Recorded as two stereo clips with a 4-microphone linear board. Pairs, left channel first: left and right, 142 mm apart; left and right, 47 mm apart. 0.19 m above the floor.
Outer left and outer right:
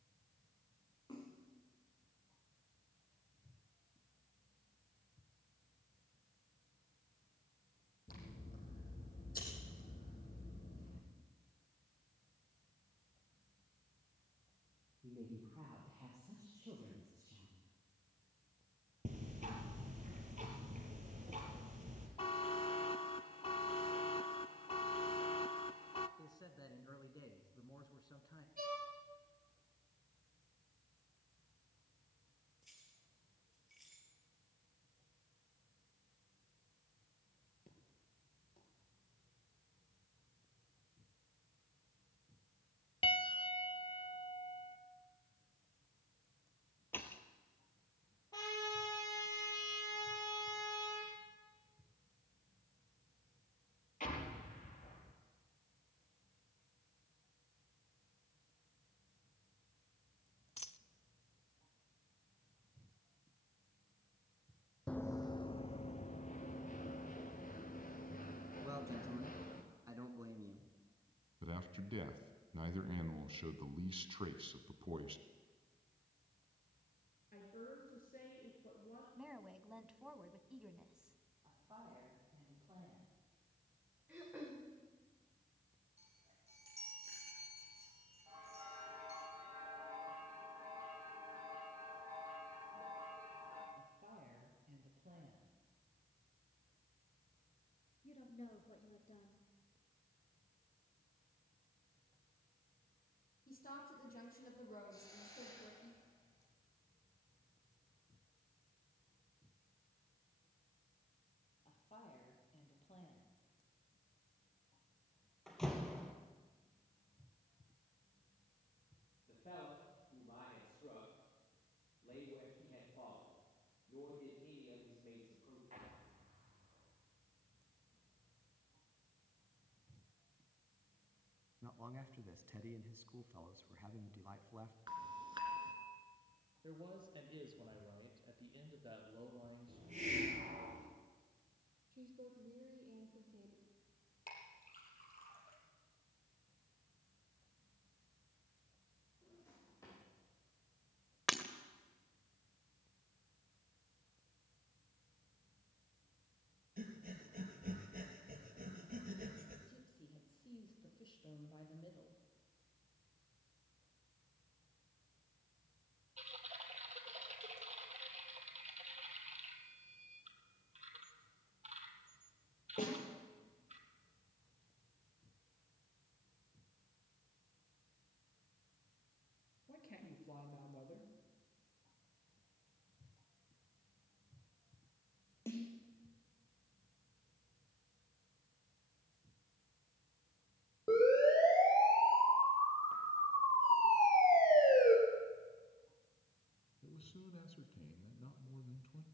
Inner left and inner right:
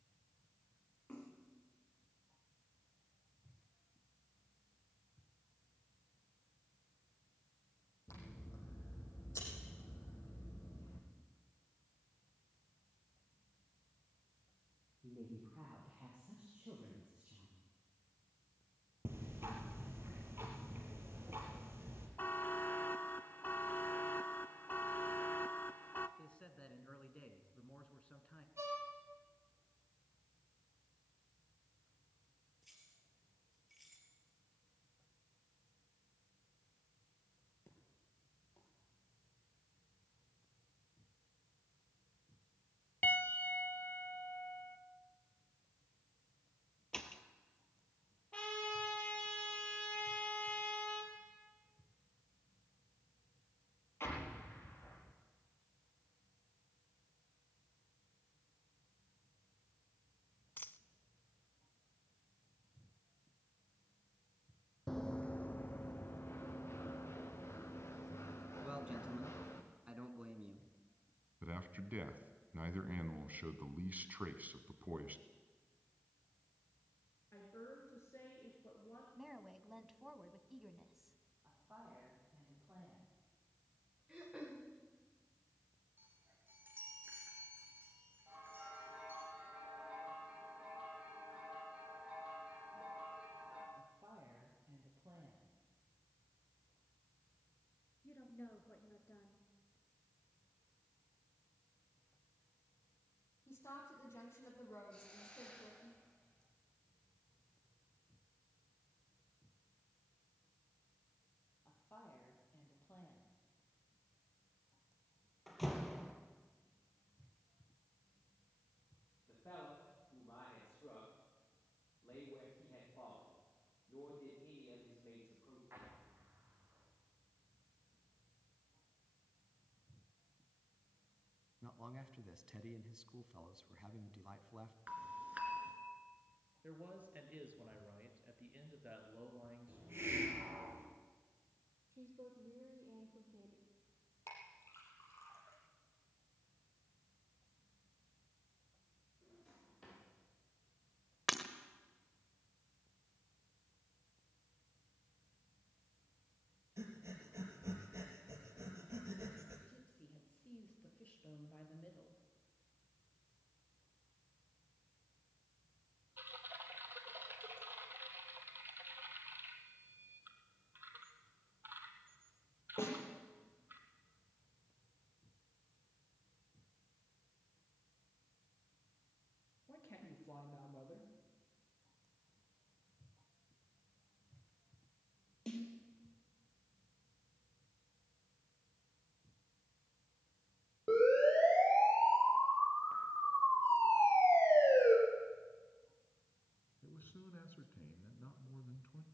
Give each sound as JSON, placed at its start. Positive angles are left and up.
{"t": 1.1, "sound": "a splash", "side_deg": 30, "distance_m": 5.0}
{"t": 8.1, "sound": "scissors", "side_deg": 75, "distance_m": 5.0}
{"t": 15.0, "sound": "a woman speaking", "side_deg": -20, "distance_m": 4.5}
{"t": 19.1, "sound": "ticking", "side_deg": -55, "distance_m": 4.0}
{"t": 22.2, "sound": "a buzzer", "side_deg": 45, "distance_m": 0.6}
{"t": 26.2, "sound": "a man speaking", "side_deg": 25, "distance_m": 2.0}
{"t": 28.6, "sound": "a violin", "side_deg": -70, "distance_m": 5.5}
{"t": 32.6, "sound": "keys jangling", "side_deg": 0, "distance_m": 3.5}
{"t": 37.7, "sound": "an explosion", "side_deg": 65, "distance_m": 4.0}
{"t": 43.0, "sound": "a piano", "side_deg": 40, "distance_m": 0.8}
{"t": 46.9, "sound": "a pop", "side_deg": 15, "distance_m": 1.4}
{"t": 48.3, "sound": "a trumpet", "side_deg": 25, "distance_m": 5.5}
{"t": 54.0, "sound": "an explosion", "side_deg": 60, "distance_m": 4.5}
{"t": 60.6, "sound": "a dropped coin", "side_deg": 45, "distance_m": 0.5}
{"t": 64.9, "sound": "running footsteps", "side_deg": 5, "distance_m": 0.5}
{"t": 68.6, "sound": "a man speaking", "side_deg": -25, "distance_m": 1.4}
{"t": 71.4, "sound": "a man speaking", "side_deg": -40, "distance_m": 1.2}
{"t": 77.3, "sound": "a woman speaking", "side_deg": 65, "distance_m": 4.0}
{"t": 79.2, "sound": "a woman speaking", "side_deg": -5, "distance_m": 1.3}
{"t": 81.4, "sound": "a woman speaking", "side_deg": -20, "distance_m": 9.0}
{"t": 84.1, "sound": "throat clearing", "side_deg": -10, "distance_m": 7.0}
{"t": 86.0, "sound": "a chime", "side_deg": -45, "distance_m": 5.0}
{"t": 88.3, "sound": "a bell", "side_deg": -20, "distance_m": 7.0}
{"t": 93.8, "sound": "a woman speaking", "side_deg": -65, "distance_m": 4.0}
{"t": 98.0, "sound": "a woman speaking", "side_deg": 50, "distance_m": 3.0}
{"t": 103.5, "sound": "a woman speaking", "side_deg": 70, "distance_m": 7.0}
{"t": 104.9, "sound": "a hiss", "side_deg": 25, "distance_m": 4.5}
{"t": 111.7, "sound": "a woman speaking", "side_deg": 50, "distance_m": 4.5}
{"t": 115.5, "sound": "a door slam", "side_deg": 0, "distance_m": 3.0}
{"t": 119.3, "sound": "a man speaking", "side_deg": 55, "distance_m": 9.0}
{"t": 125.7, "sound": "an explosion", "side_deg": -50, "distance_m": 6.0}
{"t": 131.6, "sound": "a man speaking", "side_deg": -15, "distance_m": 1.2}
{"t": 134.9, "sound": "a doorbell", "side_deg": -30, "distance_m": 3.0}
{"t": 136.6, "sound": "a man speaking", "side_deg": -35, "distance_m": 3.0}
{"t": 139.7, "sound": "a hiss", "side_deg": -55, "distance_m": 5.5}
{"t": 141.9, "sound": "a woman speaking", "side_deg": -80, "distance_m": 6.0}
{"t": 144.3, "sound": "a clink", "side_deg": 75, "distance_m": 4.0}
{"t": 149.2, "sound": "a drawer", "side_deg": 20, "distance_m": 8.0}
{"t": 151.3, "sound": "breaking glass", "side_deg": 0, "distance_m": 2.0}
{"t": 156.8, "sound": "breathing", "side_deg": -75, "distance_m": 3.5}
{"t": 159.7, "sound": "a woman speaking", "side_deg": 30, "distance_m": 4.5}
{"t": 166.2, "sound": "typing on a keyboard", "side_deg": -50, "distance_m": 1.8}
{"t": 172.8, "sound": "a snare drum", "side_deg": 60, "distance_m": 6.0}
{"t": 179.7, "sound": "a man speaking", "side_deg": 70, "distance_m": 4.0}
{"t": 185.5, "sound": "a snare drum", "side_deg": 15, "distance_m": 4.0}
{"t": 190.9, "sound": "a siren", "side_deg": 25, "distance_m": 7.5}
{"t": 196.8, "sound": "a man speaking", "side_deg": 45, "distance_m": 2.0}